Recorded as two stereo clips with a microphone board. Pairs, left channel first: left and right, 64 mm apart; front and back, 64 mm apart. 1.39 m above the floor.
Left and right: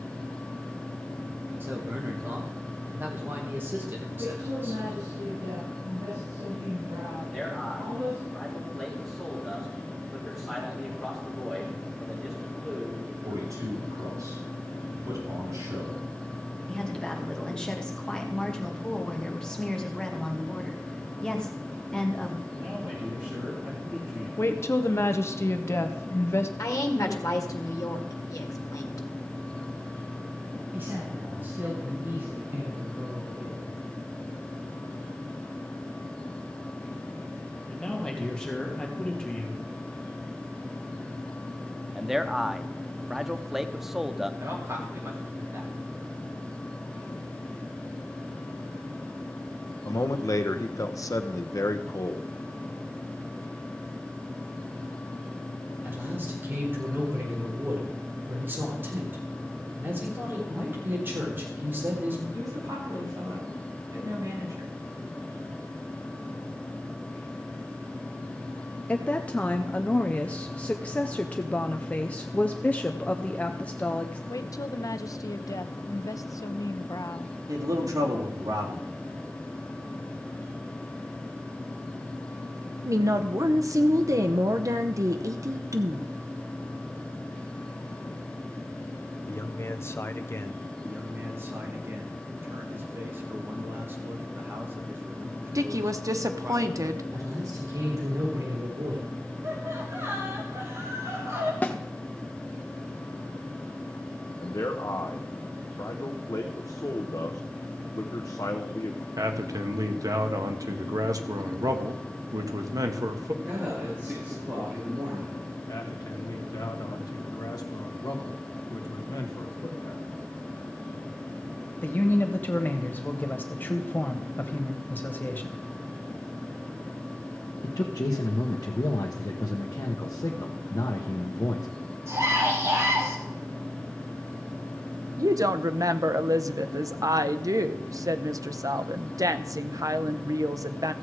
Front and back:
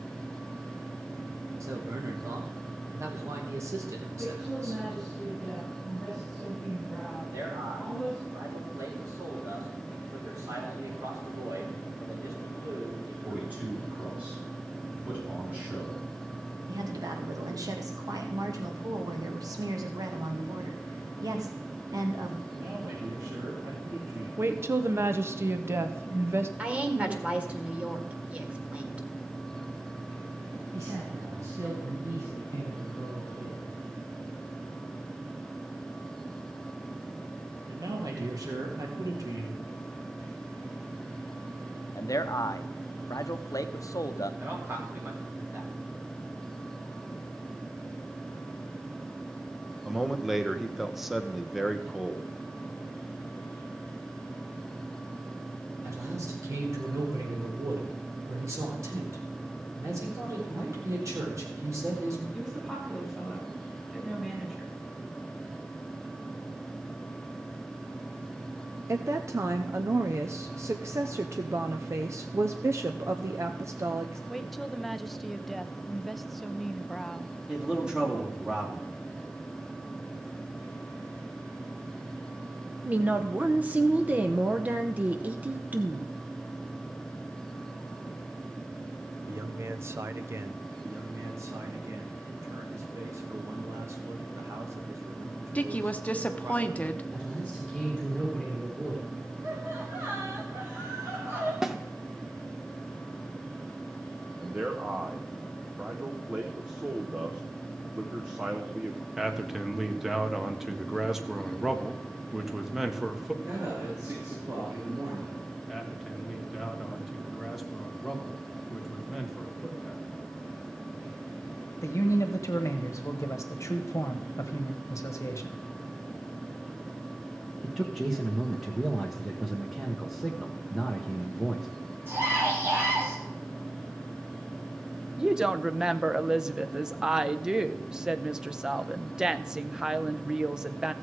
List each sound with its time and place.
1.6 s a man speaking: 145° right, 1.7 m
4.1 s a woman speaking: 95° right, 5.5 m
7.2 s a man speaking: straight behind, 5.5 m
13.2 s a man speaking: 115° right, 8 m
16.7 s a woman speaking: 165° left, 1.9 m
22.5 s a man speaking: 145° right, 3 m
24.4 s a woman speaking: 135° left, 0.9 m
26.6 s a woman speaking: 115° left, 1.8 m
30.7 s a man speaking: 145° right, 6 m
37.7 s a man speaking: 165° left, 2.5 m
42.0 s a man speaking: 5° right, 0.7 m
44.4 s a man speaking: 130° right, 3.5 m
49.9 s a man speaking: 95° left, 1.0 m
55.8 s a man speaking: 145° right, 4 m
62.3 s a woman speaking: 100° right, 8 m
68.9 s a woman speaking: 155° left, 0.6 m
74.3 s a woman speaking: 90° left, 0.7 m
77.5 s a man speaking: 100° right, 2.5 m
82.8 s a woman speaking: 115° right, 0.7 m
89.3 s a man speaking: 135° left, 0.8 m
90.8 s a man speaking: 140° right, 1.9 m
95.5 s a woman speaking: 65° right, 1.0 m
97.1 s a man speaking: 95° right, 3 m
99.4 s laughter: 130° right, 5 m
101.6 s a snare drum: 110° left, 1.0 m
104.4 s a man speaking: 115° left, 0.9 m
109.2 s a man speaking: 95° right, 1.2 m
113.4 s a man speaking: 135° right, 5 m
115.7 s a man speaking: 90° left, 1.6 m
121.8 s a man speaking: 35° left, 1.3 m
127.6 s a man speaking: 95° left, 1.1 m
132.1 s a scream: 130° right, 6 m
135.2 s a woman speaking: 100° right, 0.6 m